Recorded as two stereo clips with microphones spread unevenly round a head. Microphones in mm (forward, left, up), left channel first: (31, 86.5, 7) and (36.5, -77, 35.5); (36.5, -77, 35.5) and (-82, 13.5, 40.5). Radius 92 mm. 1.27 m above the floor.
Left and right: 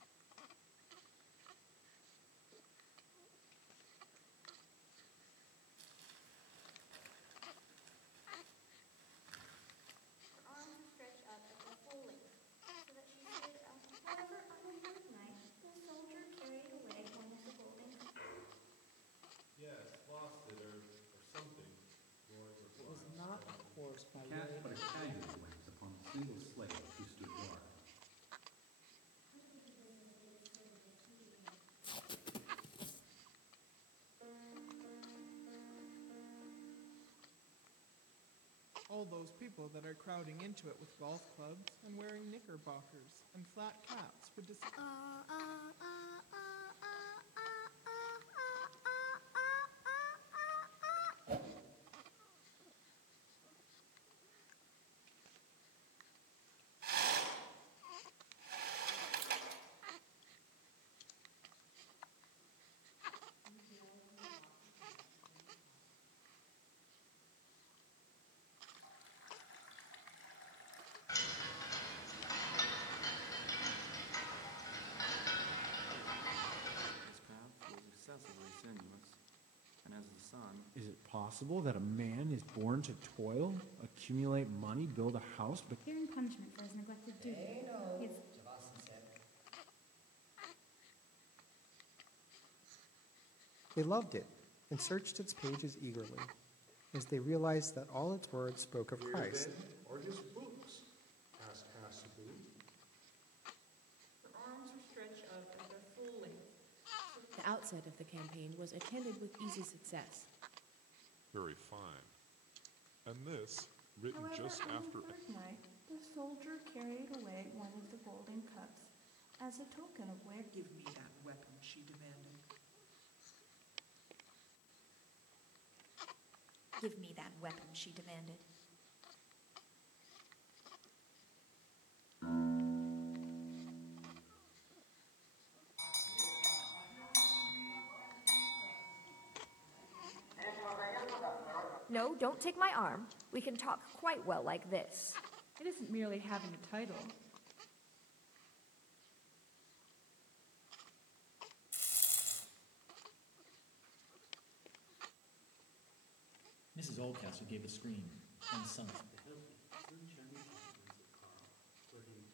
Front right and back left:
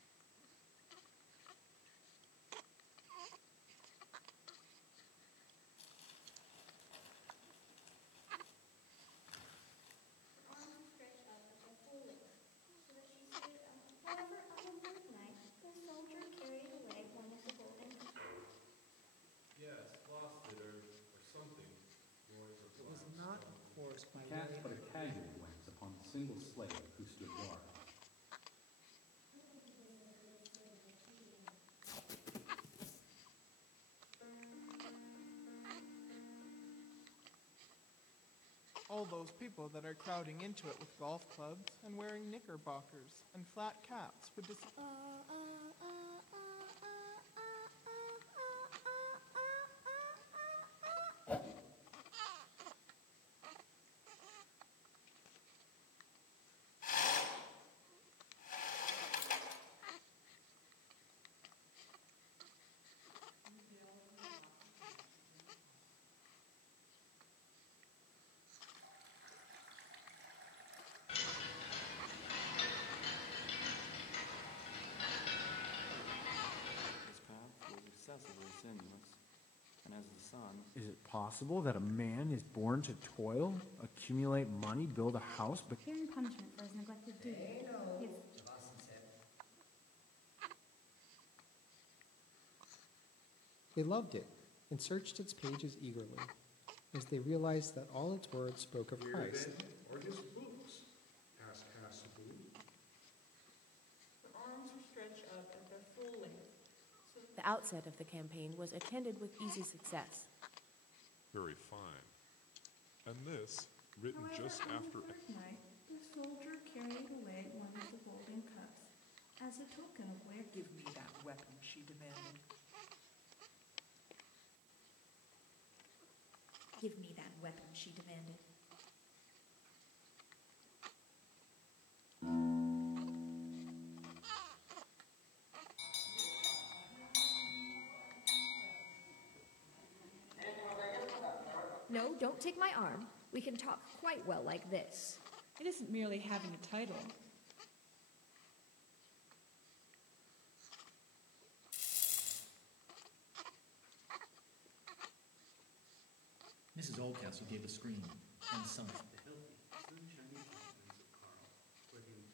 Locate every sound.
5.8 s crumpling: 85° right, 5 m
10.4 s a woman speaking: 10° left, 4.5 m
14.0 s a woman speaking: 70° right, 6 m
18.1 s a clunk: 135° left, 2 m
19.6 s a man speaking: 150° left, 6 m
22.8 s a woman speaking: 150° left, 1.5 m
24.1 s a man speaking: 100° right, 2 m
29.3 s a woman speaking: 120° left, 9 m
31.8 s tape being pulled: 35° left, 1.3 m
34.2 s a piano: 45° right, 3 m
38.9 s a woman speaking: 120° right, 0.8 m
44.8 s singing: 85° left, 0.6 m
51.3 s a whoosh: 115° right, 1.8 m
56.8 s a rattle: 65° right, 7 m
63.4 s a woman speaking: 145° left, 8 m
68.6 s a running tap: 115° left, 5.5 m
71.1 s a chime: 20° left, 7.5 m
77.0 s a man speaking: 80° right, 1.4 m
80.8 s a man speaking: 100° right, 0.6 m
85.9 s a woman speaking: 50° left, 1.6 m
87.2 s a man speaking: 35° right, 6.5 m
93.8 s a man speaking: 20° left, 0.7 m
99.0 s a man speaking: 25° right, 5 m
104.2 s a woman speaking: 70° right, 4.5 m
107.4 s a woman speaking: 140° right, 0.8 m
111.3 s a man speaking: 35° right, 0.7 m
114.1 s a woman speaking: 15° right, 2.5 m
120.5 s a woman speaking: 115° right, 2 m
126.8 s a woman speaking: 5° left, 1.8 m
132.2 s a guitar: 85° left, 9 m
135.8 s a bell: 15° left, 1.7 m
141.9 s a woman speaking: 10° left, 0.8 m
145.6 s a woman speaking: 170° right, 1.3 m
151.7 s a rattle: 10° left, 2 m
156.8 s a man speaking: 140° left, 1.9 m
159.1 s a man speaking: 150° left, 4 m